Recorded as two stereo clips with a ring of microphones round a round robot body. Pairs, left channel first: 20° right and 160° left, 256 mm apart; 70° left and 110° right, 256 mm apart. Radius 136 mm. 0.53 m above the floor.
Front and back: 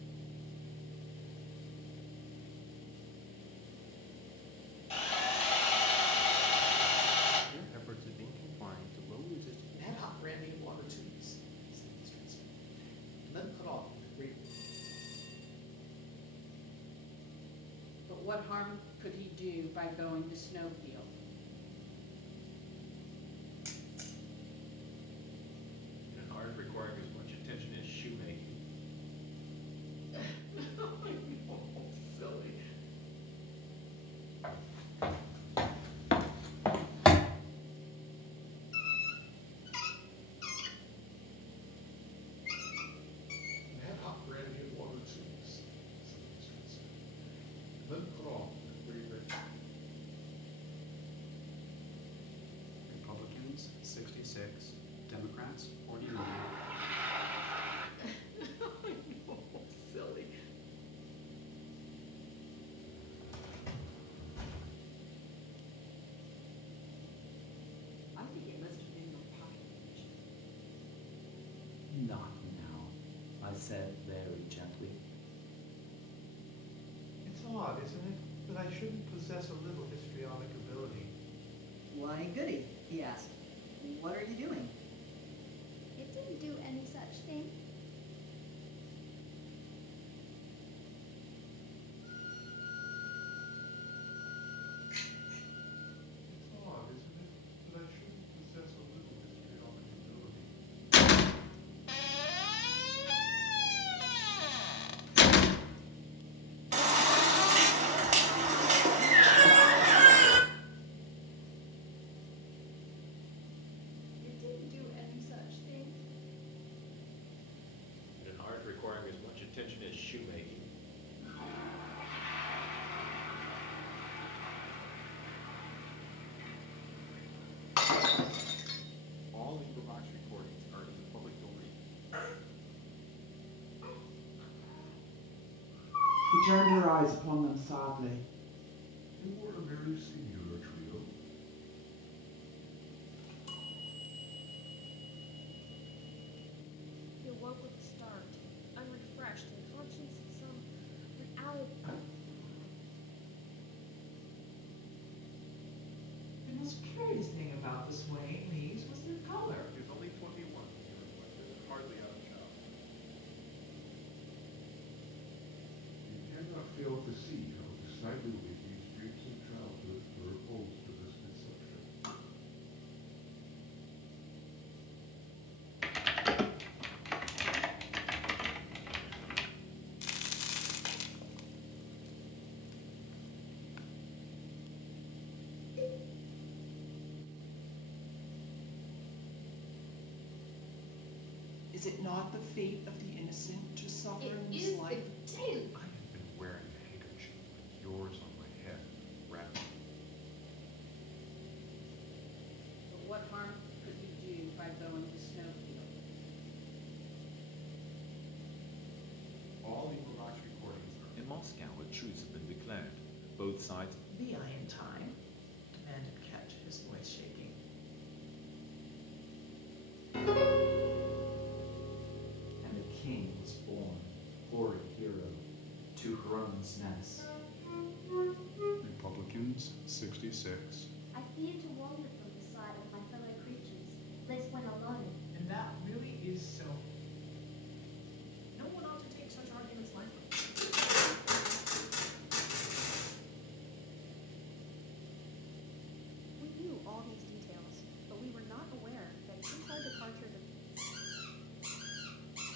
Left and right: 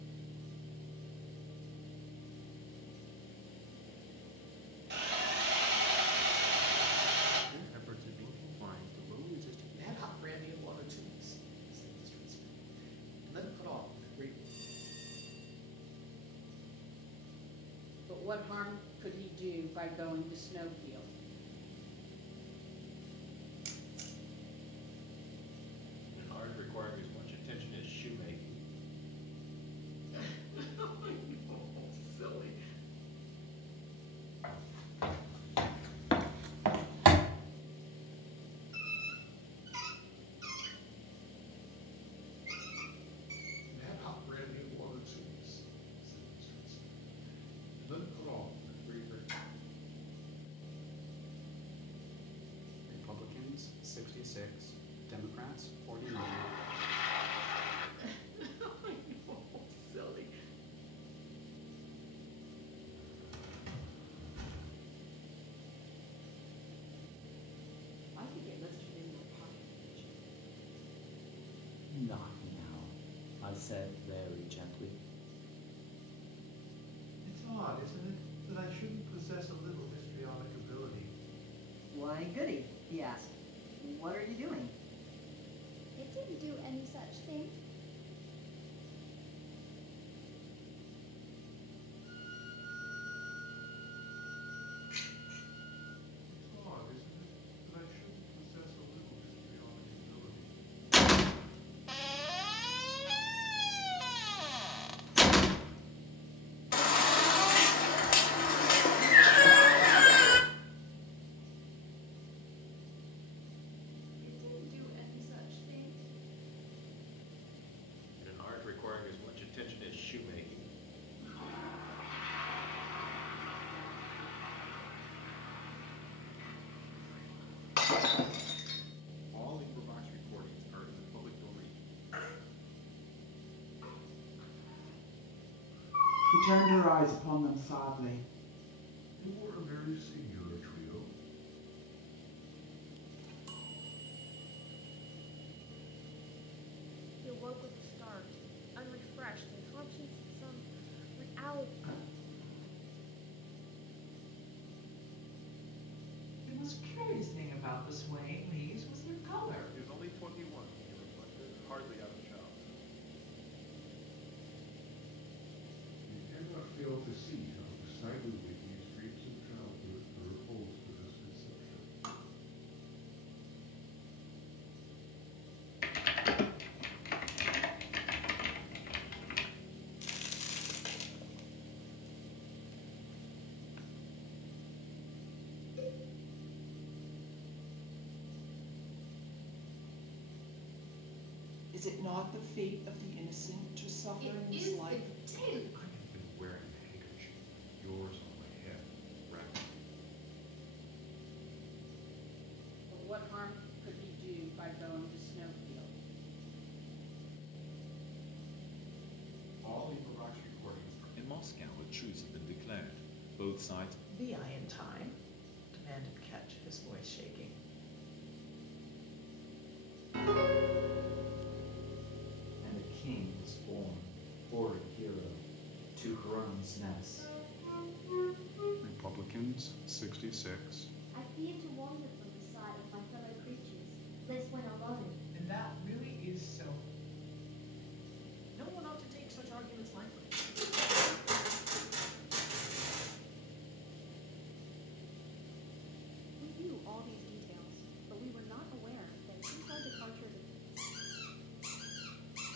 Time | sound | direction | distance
4.9 | sawing | 80° right | 1.6 m
7.5 | a man speaking | 105° right | 0.9 m
9.7 | a man speaking | 75° right | 1.2 m
14.4 | a bell | 5° left | 1.8 m
18.1 | a woman speaking | 45° right | 1.5 m
23.6 | a camera shutter | 120° right | 1.2 m
26.1 | a man speaking | 15° left | 1.6 m
30.1 | a giggle | 50° left | 3.5 m
34.4 | footsteps | 60° left | 3 m
38.7 | a squeak | 35° right | 0.8 m
43.7 | a man speaking | 50° left | 2 m
49.3 | a splash | 60° left | 3.5 m
52.9 | a man speaking | 35° right | 1.4 m
56.0 | a toilet flushing | 75° left | 0.7 m
58.0 | a giggle | 75° right | 1.0 m
62.9 | a cupboard door | 100° right | 1.9 m
68.2 | a woman speaking | 55° right | 1.0 m
71.9 | a man speaking | 10° left | 1.1 m
77.2 | a man speaking | 115° right | 2 m
81.9 | a man speaking | 170° left | 0.9 m
86.0 | a woman speaking | 45° right | 1.1 m
92.0 | a violin | 50° left | 3.5 m
94.9 | keys jangling | 55° left | 3.5 m
96.3 | a man speaking | 35° left | 3 m
100.9 | a door slam | 20° right | 0.5 m
106.7 | a baby crying | 110° left | 0.8 m
114.2 | a woman speaking | 80° right | 1.8 m
118.2 | a man speaking | 35° left | 1.4 m
121.2 | a toilet flushing | 25° left | 1.4 m
127.8 | breaking glass | 15° left | 1.0 m
129.3 | a man speaking | 45° left | 1.3 m
132.1 | a baby crying | 45° left | 2.5 m
136.3 | a woman speaking | 100° left | 1.2 m
139.2 | a man speaking | 25° left | 3 m
143.2 | a chime | 85° right | 2.5 m
147.2 | a woman speaking | 35° right | 0.7 m
151.8 | a sliding door | 45° left | 3.5 m
156.5 | a woman speaking | 40° left | 4 m
159.7 | a man speaking | 15° right | 1.3 m
166.1 | a man speaking | 35° left | 2 m
172.0 | tapping | 80° right | 1.7 m
175.8 | typing on a keyboard | 70° left | 0.6 m
180.0 | a crack | straight ahead | 0.6 m
185.8 | a cowbell | 35° left | 2.5 m
191.7 | a woman speaking | 60° right | 1.2 m
194.2 | a woman speaking | 95° right | 2 m
195.7 | a man speaking | 110° right | 1.3 m
199.5 | crushing | 85° right | 0.8 m
202.9 | a woman speaking | 55° right | 1.4 m
209.6 | a man speaking | 55° left | 3.5 m
211.2 | a man speaking | 55° left | 0.7 m
214.1 | a woman speaking | 20° right | 1.6 m
220.1 | a piano | 90° right | 1.2 m
222.6 | a man speaking | 10° left | 1.5 m
227.2 | a flute | 40° left | 3 m
228.8 | a man speaking | 25° right | 0.9 m
231.1 | a woman speaking | 55° right | 1.4 m
235.3 | a woman speaking | 15° left | 2.5 m
238.5 | a man speaking | 20° right | 1.8 m
240.3 | tape being pulled | 45° right | 1.8 m
246.4 | a woman speaking | 145° right | 0.7 m
249.4 | a squeak | 75° left | 3.5 m